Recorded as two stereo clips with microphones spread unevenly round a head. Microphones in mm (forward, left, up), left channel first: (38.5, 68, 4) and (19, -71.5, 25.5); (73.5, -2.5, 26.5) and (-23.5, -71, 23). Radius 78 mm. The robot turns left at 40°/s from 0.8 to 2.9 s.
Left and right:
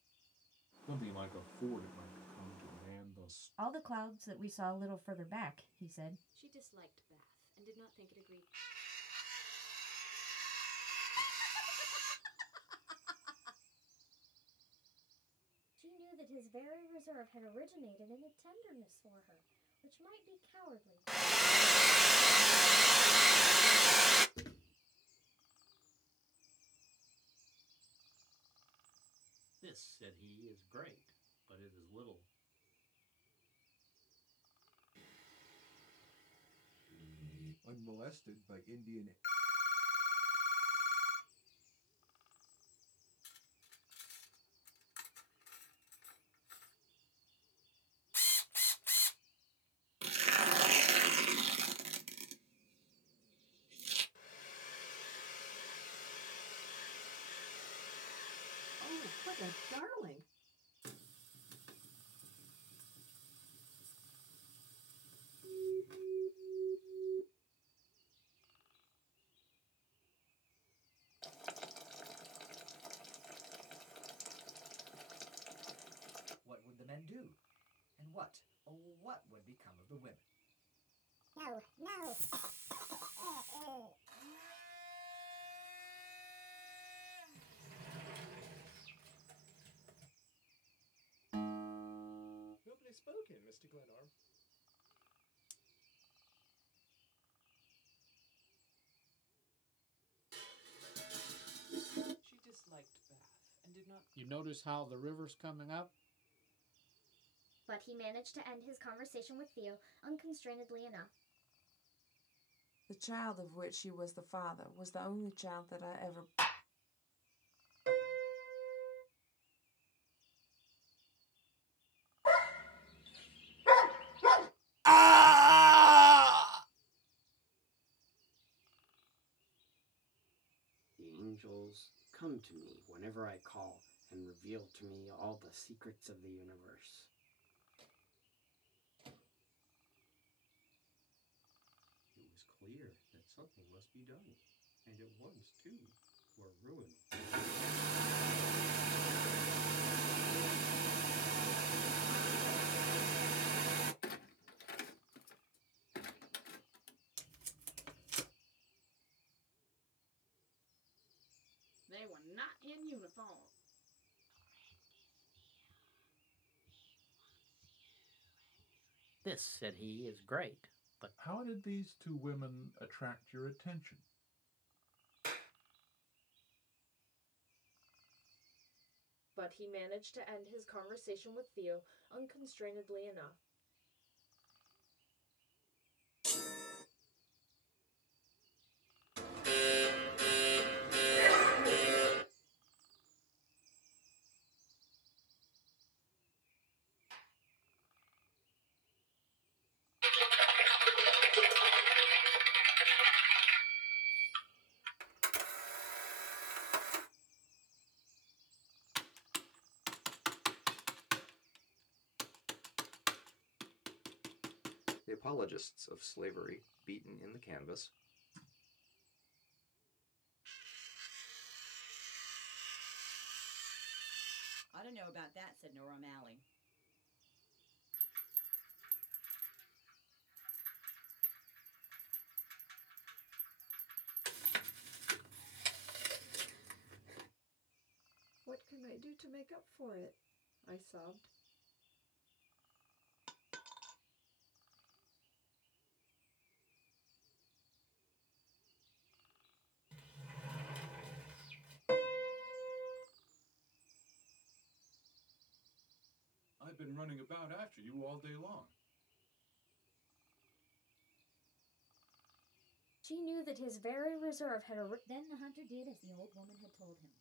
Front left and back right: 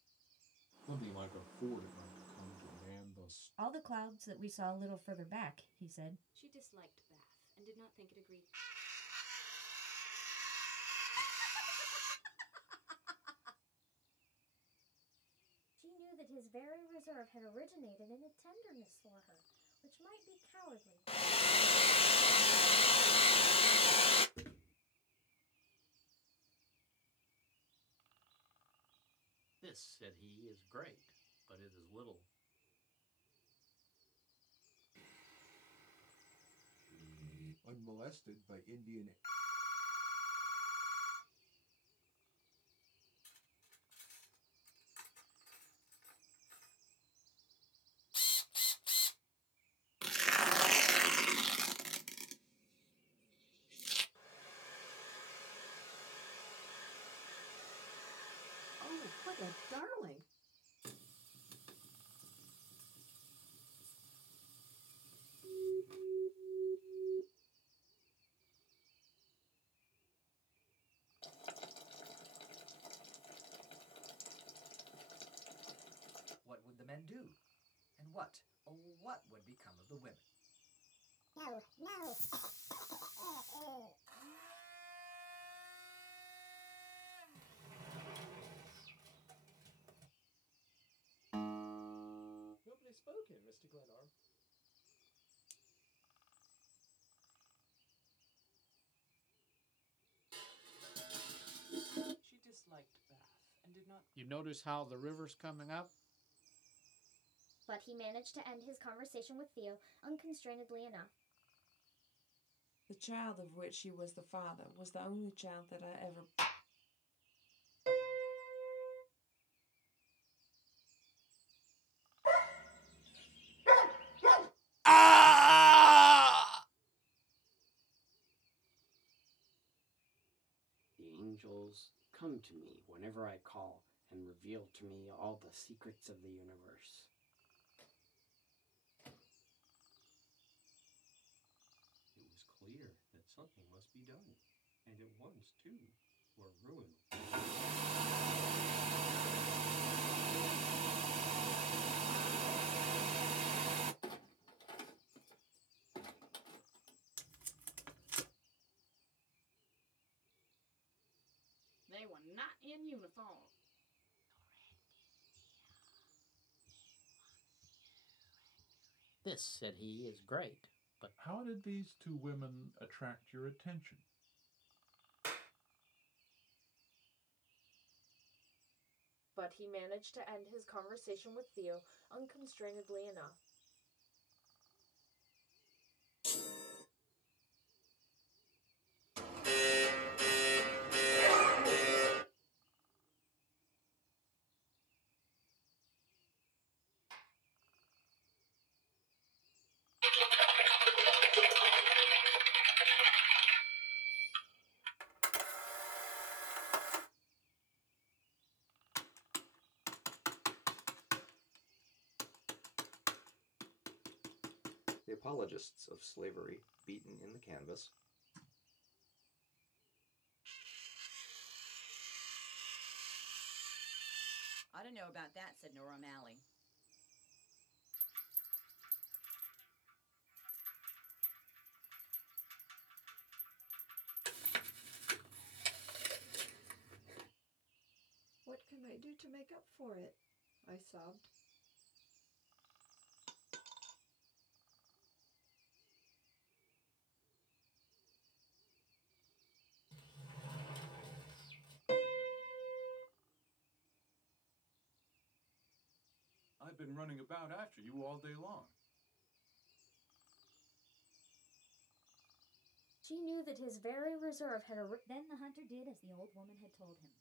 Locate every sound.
0.9 s a man speaking: 50° left, 1.0 m; by 3.5 s 35° right, 1.0 m
3.6 s a woman speaking: 170° right, 0.6 m
6.3 s a woman speaking: 110° right, 2 m
8.5 s cutlery clinking: 75° right, 2.5 m
11.2 s laughter: 90° left, 0.5 m
15.8 s a woman speaking: 35° right, 0.9 m
21.1 s a hair dryer: 5° right, 0.6 m
24.4 s a thud: 45° left, 0.6 m
29.6 s a man speaking: 55° right, 1.8 m
35.0 s singing: 80° right, 2.5 m
37.6 s a man speaking: 130° right, 1.0 m
39.2 s a phone ringing: 105° left, 0.8 m
43.2 s cutlery clinking: 80° left, 0.9 m
48.1 s a drill: 25° left, 0.6 m
50.0 s tearing paper: 50° right, 0.8 m
54.1 s a hair dryer: 105° left, 0.7 m
58.8 s a woman speaking: 90° right, 1.1 m
60.8 s a running tap: 105° right, 1.3 m
65.4 s an alarm: 105° right, 0.5 m
71.2 s boiling: 5° right, 1.3 m
76.5 s a man speaking: 60° right, 1.8 m
81.4 s a cough: 20° right, 0.5 m
84.1 s a blender: 75° right, 2.5 m
87.3 s a sliding door: 90° right, 1.1 m
91.3 s a guitar: 65° right, 2 m
92.7 s a man speaking: 90° left, 1.0 m
95.5 s a pop: 40° left, 0.7 m
100.3 s dishes clattering: 95° right, 1.4 m
102.2 s a woman speaking: 75° right, 2 m
104.2 s a man speaking: 65° right, 0.6 m
107.7 s a woman speaking: 100° right, 0.7 m
112.9 s a woman speaking: 25° left, 0.8 m
116.4 s a gunshot: 10° left, 1.4 m
117.9 s a piano: 115° right, 1.2 m
122.2 s a dog barking: 30° left, 1.0 m
124.8 s a scream: 50° right, 0.6 m
131.0 s a man speaking: 105° right, 1.8 m
137.8 s a microwave: 40° right, 0.8 m
142.2 s a man speaking: 105° right, 2 m
147.1 s a hair dryer: 105° right, 2 m
154.0 s a clunk: 90° left, 0.5 m
157.2 s tape being pulled: 70° right, 1.7 m
161.9 s a woman speaking: 110° right, 1.9 m
164.3 s whispering: 130° right, 0.6 m
169.2 s a man speaking: 15° right, 0.6 m
171.2 s a man speaking: 120° left, 0.8 m
175.2 s a clap: 75° right, 2.5 m
179.4 s a woman speaking: 80° right, 2 m
186.2 s a chime: 5° right, 0.9 m
189.2 s an alarm: 110° right, 2 m
197.1 s a gunshot: 90° right, 1.8 m
200.0 s typing on a keyboard: 135° right, 0.9 m
205.0 s a camera shutter: 75° right, 1.8 m
208.9 s typing on a keyboard: 15° left, 0.5 m
215.1 s a man speaking: 70° left, 0.8 m
218.3 s footsteps: 75° right, 2.5 m
220.4 s cutlery clinking: 105° right, 0.6 m
224.7 s a woman speaking: 50° right, 1.0 m
227.9 s a rattle: 115° right, 2.5 m
234.2 s chewing: 100° right, 1.8 m
238.5 s a woman speaking: 115° right, 2 m
243.3 s a dropped coin: 165° right, 0.5 m
249.9 s a sliding door: 10° right, 1.3 m
251.9 s a piano: 5° left, 0.7 m
256.6 s a man speaking: 70° right, 2 m
263.0 s a woman speaking: 75° left, 0.7 m
265.1 s a woman speaking: 65° right, 1.1 m